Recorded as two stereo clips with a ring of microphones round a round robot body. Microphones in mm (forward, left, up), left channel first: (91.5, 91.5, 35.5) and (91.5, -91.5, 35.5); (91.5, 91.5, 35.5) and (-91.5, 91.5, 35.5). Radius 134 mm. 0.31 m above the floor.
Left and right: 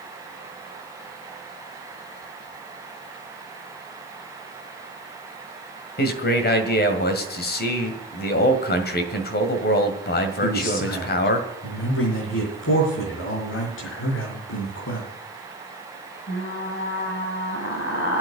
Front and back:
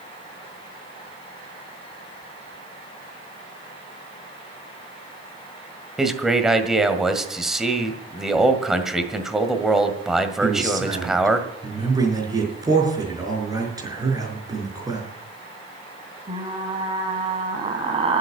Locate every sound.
6.0 s a man speaking: 95° left, 1.9 m
10.4 s a man speaking: 110° left, 5 m
16.3 s frying: 125° left, 3.5 m